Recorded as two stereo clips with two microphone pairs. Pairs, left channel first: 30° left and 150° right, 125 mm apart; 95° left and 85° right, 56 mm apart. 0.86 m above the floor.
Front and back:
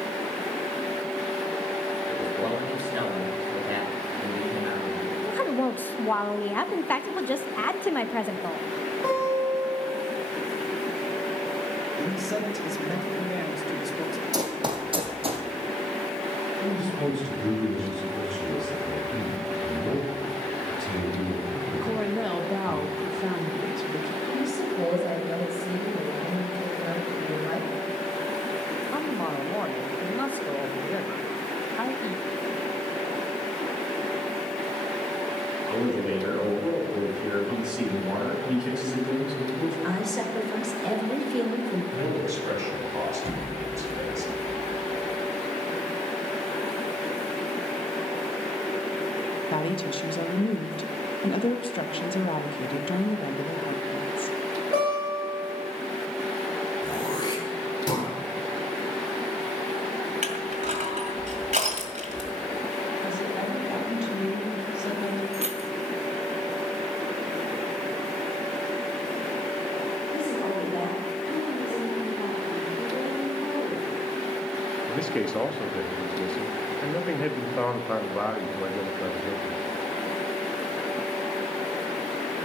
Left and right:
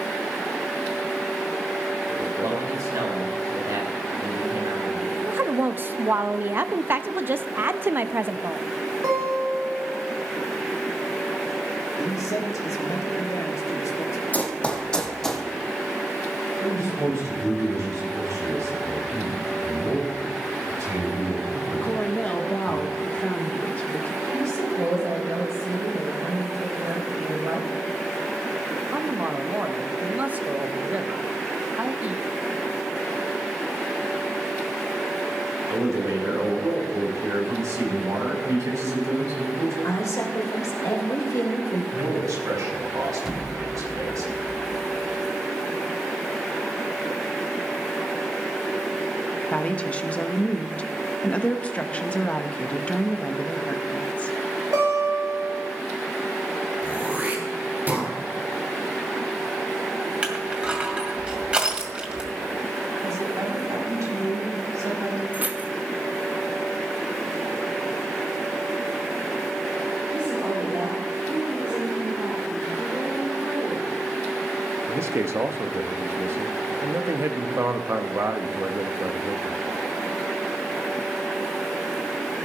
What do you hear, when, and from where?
2.1 s a man speaking: 75° right, 3.5 m
5.2 s a woman speaking: 40° right, 0.5 m
9.0 s a guitar: 70° right, 4.5 m
12.0 s a man speaking: 120° left, 1.2 m
14.3 s running footsteps: 155° left, 1.6 m; by 15.4 s 175° right, 1.8 m
16.6 s a man speaking: 60° right, 6 m
21.8 s a woman speaking: 125° left, 0.8 m
24.2 s a woman speaking: 60° right, 4.5 m
28.9 s a man speaking: 40° right, 0.7 m
35.7 s a man speaking: 70° right, 4 m
39.8 s a woman speaking: 115° left, 3 m
41.9 s a man speaking: 85° right, 4.5 m
43.2 s an explosion: 165° right, 1.2 m
49.5 s a woman speaking: 35° left, 0.7 m
54.7 s a guitar: 100° right, 5.5 m
56.8 s throat clearing: 25° right, 3 m
60.2 s crushing: 155° right, 1.9 m
63.0 s a woman speaking: 70° right, 5 m
65.3 s keys jangling: 135° right, 0.8 m
70.1 s a woman speaking: 50° right, 2 m
74.9 s a man speaking: 50° right, 0.8 m